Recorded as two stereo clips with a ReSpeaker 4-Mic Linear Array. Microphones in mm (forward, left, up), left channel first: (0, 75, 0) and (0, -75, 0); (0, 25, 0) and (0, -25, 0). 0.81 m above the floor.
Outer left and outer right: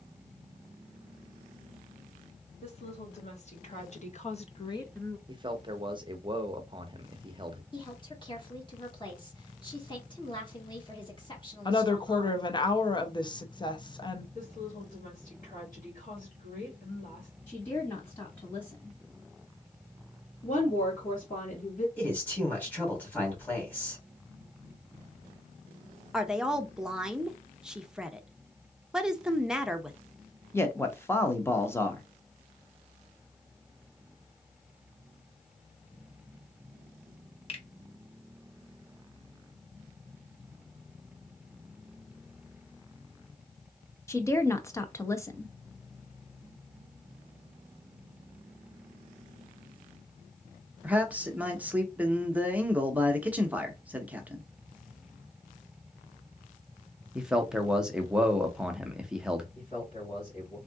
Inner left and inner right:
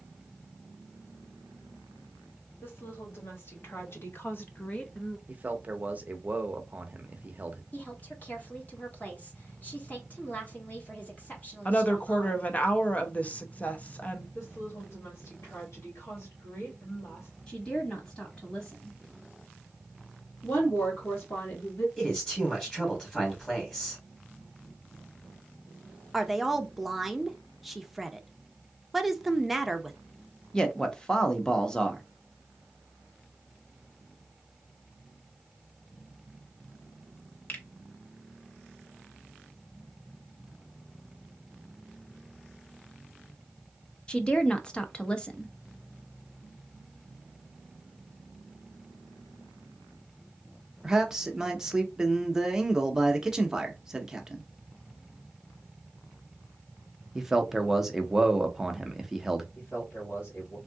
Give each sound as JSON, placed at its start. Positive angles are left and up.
{"t": 2.6, "sound": "a woman speaking", "side_deg": 45, "distance_m": 2.0}
{"t": 5.3, "sound": "a man speaking", "side_deg": -35, "distance_m": 0.6}
{"t": 7.7, "sound": "a woman speaking", "side_deg": 30, "distance_m": 1.4}
{"t": 11.7, "sound": "a woman speaking", "side_deg": 30, "distance_m": 0.5}
{"t": 14.3, "sound": "a woman speaking", "side_deg": 65, "distance_m": 1.9}
{"t": 17.5, "sound": "a woman speaking", "side_deg": 30, "distance_m": 1.4}
{"t": 20.4, "sound": "a woman speaking", "side_deg": 55, "distance_m": 1.5}
{"t": 22.0, "sound": "a man speaking", "side_deg": 10, "distance_m": 2.0}
{"t": 26.1, "sound": "a woman speaking", "side_deg": -5, "distance_m": 0.5}
{"t": 30.5, "sound": "a man speaking", "side_deg": 15, "distance_m": 0.7}
{"t": 37.5, "sound": "a finger snap", "side_deg": 40, "distance_m": 1.0}
{"t": 44.1, "sound": "a woman speaking", "side_deg": 20, "distance_m": 0.5}
{"t": 50.8, "sound": "a man speaking", "side_deg": -10, "distance_m": 0.7}
{"t": 57.1, "sound": "a man speaking", "side_deg": -5, "distance_m": 0.5}
{"t": 59.5, "sound": "a man speaking", "side_deg": 40, "distance_m": 2.5}